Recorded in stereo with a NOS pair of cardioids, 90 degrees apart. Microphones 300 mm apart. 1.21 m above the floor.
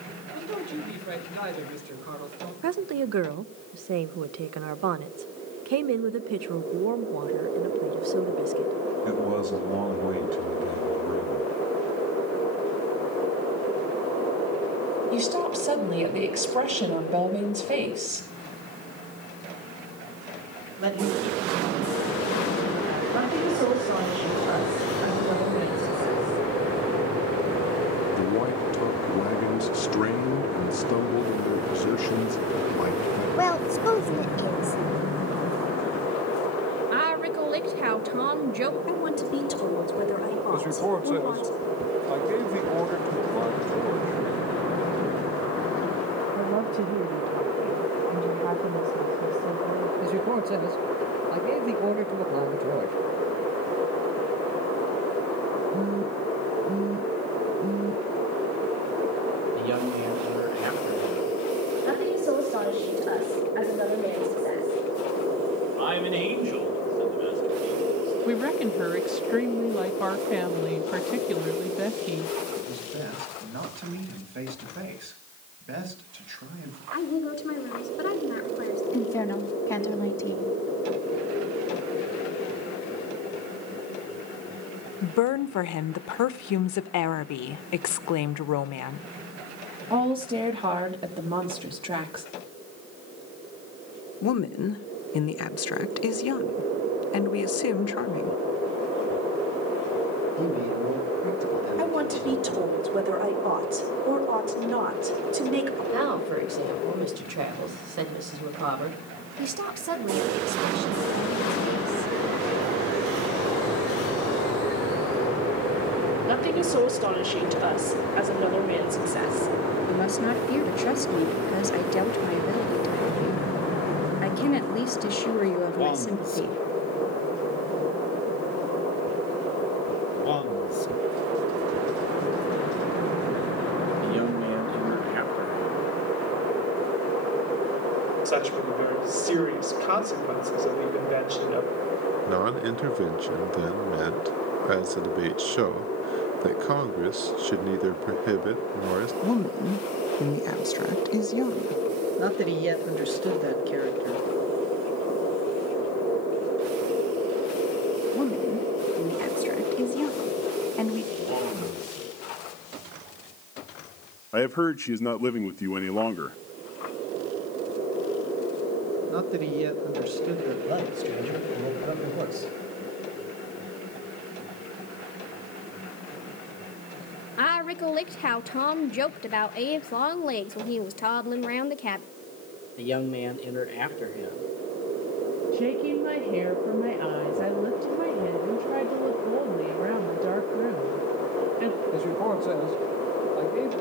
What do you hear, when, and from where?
0.3 s a man speaking: 60° right, 4.5 m
2.6 s a woman speaking: 60° right, 0.8 m
9.1 s a man speaking: 50° right, 6.5 m
15.1 s a woman speaking: 25° right, 6.5 m
20.8 s a man speaking: 55° right, 7.5 m
23.1 s a woman speaking: 55° right, 6 m
28.1 s a man speaking: 65° left, 0.7 m
33.4 s a woman speaking: 10° left, 0.7 m
36.9 s a woman speaking: 35° right, 1.5 m
38.9 s a woman speaking: 35° left, 3.5 m
40.5 s a man speaking: 5° right, 1.3 m
46.4 s a woman speaking: 70° right, 1.4 m
50.0 s a man speaking: 30° right, 1.1 m
55.7 s a phone buzzing: 30° right, 1.6 m
59.5 s a man speaking: 65° right, 4.5 m
61.9 s a woman speaking: 40° right, 5.5 m
65.8 s a man speaking: 50° right, 5.5 m
68.2 s a woman speaking: straight ahead, 1.4 m
72.6 s a man speaking: 40° right, 8 m
76.9 s a woman speaking: 35° left, 3.5 m
78.9 s a woman speaking: 10° left, 3 m
85.0 s a woman speaking: 70° left, 0.8 m
89.9 s a woman speaking: 15° right, 2.5 m
94.2 s a woman speaking: 55° left, 0.9 m
100.4 s a man speaking: 60° right, 7 m
101.8 s a woman speaking: 40° right, 5 m
105.9 s a woman speaking: 60° right, 5.5 m
109.4 s a woman speaking: 65° right, 2.5 m
116.3 s a woman speaking: 30° right, 4.5 m
119.9 s a woman speaking: 30° left, 1.6 m
125.7 s a man speaking: 30° left, 1.5 m
130.1 s a man speaking: 50° left, 1.0 m
134.0 s a man speaking: 45° right, 2.5 m
138.2 s a woman speaking: 25° right, 6 m
142.3 s a man speaking: 45° right, 0.6 m
149.2 s a woman speaking: 10° left, 0.7 m
152.2 s a man speaking: 40° right, 2 m
158.1 s a woman speaking: 5° left, 2 m
161.1 s a man speaking: 70° right, 8.5 m
164.3 s a man speaking: 10° left, 0.5 m
169.1 s a man speaking: 65° right, 1.5 m
170.7 s a man speaking: 25° right, 7 m
177.4 s a woman speaking: 30° left, 0.9 m
182.8 s a man speaking: 25° left, 2 m
185.5 s a woman speaking: 30° right, 1.2 m
191.9 s a man speaking: straight ahead, 1.7 m